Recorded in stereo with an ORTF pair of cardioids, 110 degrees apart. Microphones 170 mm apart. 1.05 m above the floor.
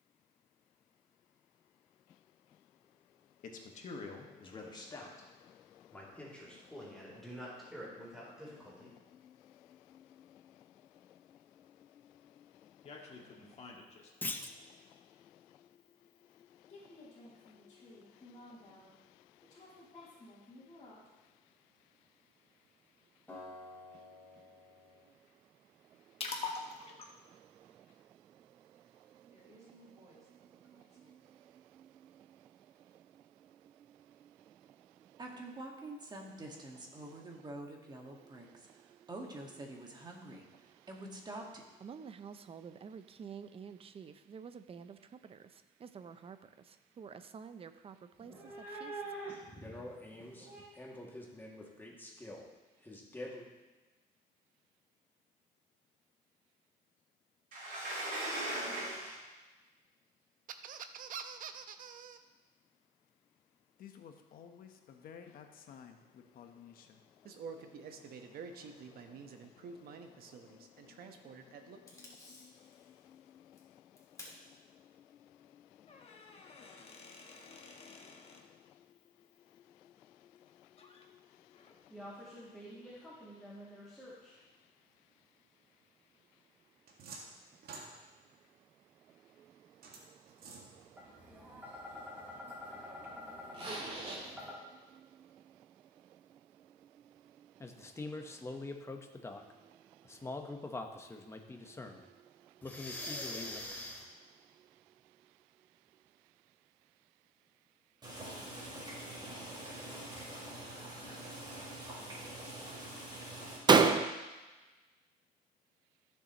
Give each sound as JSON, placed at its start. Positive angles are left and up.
{"t": 3.4, "sound": "a man speaking", "azimuth_deg": 55, "distance_m": 1.5}
{"t": 12.8, "sound": "a man speaking", "azimuth_deg": 40, "distance_m": 2.0}
{"t": 14.2, "sound": "a clunk", "azimuth_deg": 10, "distance_m": 0.7}
{"t": 16.7, "sound": "a woman speaking", "azimuth_deg": 25, "distance_m": 3.5}
{"t": 23.3, "sound": "a guitar", "azimuth_deg": 10, "distance_m": 5.0}
{"t": 26.2, "sound": "a splash", "azimuth_deg": 35, "distance_m": 1.5}
{"t": 29.3, "sound": "a woman speaking", "azimuth_deg": -20, "distance_m": 5.5}
{"t": 35.2, "sound": "a woman speaking", "azimuth_deg": -25, "distance_m": 1.8}
{"t": 41.8, "sound": "a woman speaking", "azimuth_deg": -35, "distance_m": 0.6}
{"t": 48.1, "sound": "a cat meowing", "azimuth_deg": -15, "distance_m": 5.0}
{"t": 49.6, "sound": "a man speaking", "azimuth_deg": 10, "distance_m": 2.5}
{"t": 57.5, "sound": "a sliding door", "azimuth_deg": -50, "distance_m": 5.0}
{"t": 60.5, "sound": "a squeak", "azimuth_deg": -55, "distance_m": 0.6}
{"t": 63.8, "sound": "a man speaking", "azimuth_deg": 60, "distance_m": 1.1}
{"t": 67.2, "sound": "a man speaking", "azimuth_deg": -65, "distance_m": 1.2}
{"t": 71.9, "sound": "tape being pulled", "azimuth_deg": 20, "distance_m": 2.5}
{"t": 75.9, "sound": "a squeak", "azimuth_deg": 35, "distance_m": 1.4}
{"t": 81.9, "sound": "a woman speaking", "azimuth_deg": 0, "distance_m": 2.5}
{"t": 86.9, "sound": "a cupboard door", "azimuth_deg": -65, "distance_m": 1.8}
{"t": 91.0, "sound": "tapping", "azimuth_deg": -10, "distance_m": 3.0}
{"t": 93.5, "sound": "a zipper", "azimuth_deg": -35, "distance_m": 3.0}
{"t": 97.6, "sound": "a man speaking", "azimuth_deg": 15, "distance_m": 1.1}
{"t": 102.6, "sound": "breathing", "azimuth_deg": 10, "distance_m": 1.7}
{"t": 108.0, "sound": "boiling", "azimuth_deg": -25, "distance_m": 4.5}
{"t": 113.7, "sound": "a door slam", "azimuth_deg": -25, "distance_m": 0.6}